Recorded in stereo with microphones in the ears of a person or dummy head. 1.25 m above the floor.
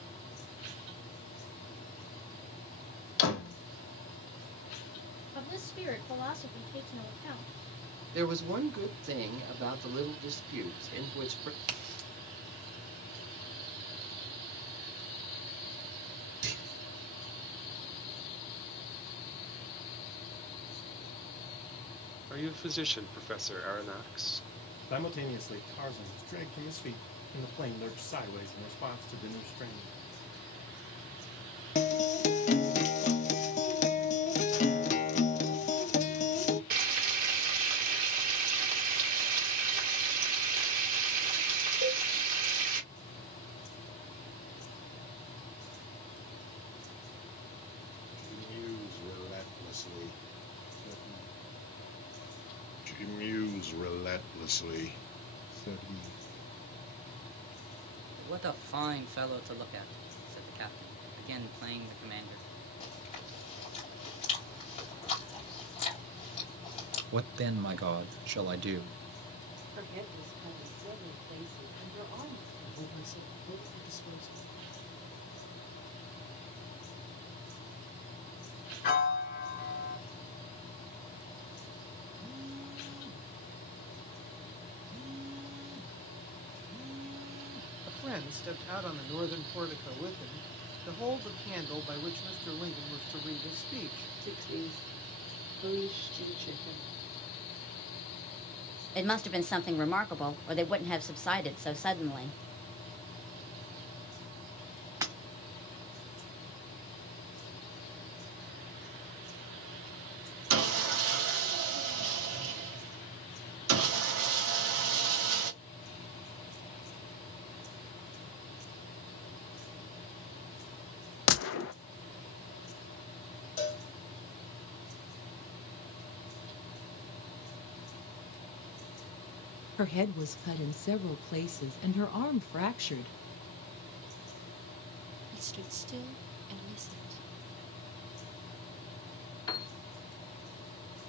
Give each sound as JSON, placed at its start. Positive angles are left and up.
{"t": 3.2, "sound": "a door slam", "side_deg": 75, "distance_m": 1.2}
{"t": 5.3, "sound": "a woman speaking", "side_deg": 45, "distance_m": 1.6}
{"t": 8.1, "sound": "a woman speaking", "side_deg": -60, "distance_m": 1.9}
{"t": 11.6, "sound": "a crack", "side_deg": -55, "distance_m": 2.0}
{"t": 16.4, "sound": "a clunk", "side_deg": -50, "distance_m": 3.0}
{"t": 22.3, "sound": "a man speaking", "side_deg": -5, "distance_m": 0.9}
{"t": 24.9, "sound": "a man speaking", "side_deg": 40, "distance_m": 1.3}
{"t": 31.8, "sound": "a guitar", "side_deg": 35, "distance_m": 0.7}
{"t": 36.7, "sound": "frying", "side_deg": -45, "distance_m": 2.5}
{"t": 41.8, "sound": "a cowbell", "side_deg": -65, "distance_m": 2.0}
{"t": 48.2, "sound": "a man speaking", "side_deg": 15, "distance_m": 1.5}
{"t": 52.9, "sound": "a man speaking", "side_deg": 45, "distance_m": 0.8}
{"t": 58.2, "sound": "a man speaking", "side_deg": -65, "distance_m": 1.0}
{"t": 62.8, "sound": "chewing", "side_deg": 30, "distance_m": 2.5}
{"t": 67.1, "sound": "a man speaking", "side_deg": -60, "distance_m": 0.7}
{"t": 69.8, "sound": "a woman speaking", "side_deg": -50, "distance_m": 2.5}
{"t": 72.6, "sound": "a man speaking", "side_deg": 45, "distance_m": 2.5}
{"t": 78.8, "sound": "a piano", "side_deg": 45, "distance_m": 1.6}
{"t": 82.2, "sound": "a phone buzzing", "side_deg": -5, "distance_m": 1.5}
{"t": 87.9, "sound": "a man speaking", "side_deg": -10, "distance_m": 1.1}
{"t": 94.2, "sound": "a woman speaking", "side_deg": -35, "distance_m": 3.0}
{"t": 99.0, "sound": "a woman speaking", "side_deg": 5, "distance_m": 0.8}
{"t": 105.0, "sound": "breaking glass", "side_deg": -15, "distance_m": 1.7}
{"t": 110.5, "sound": "sawing", "side_deg": -70, "distance_m": 1.4}
{"t": 121.3, "sound": "a gunshot", "side_deg": 70, "distance_m": 0.6}
{"t": 123.6, "sound": "a cowbell", "side_deg": 40, "distance_m": 1.7}
{"t": 129.8, "sound": "a woman speaking", "side_deg": 75, "distance_m": 0.5}
{"t": 135.3, "sound": "a woman speaking", "side_deg": -35, "distance_m": 1.2}
{"t": 139.5, "sound": "a piano", "side_deg": 20, "distance_m": 0.8}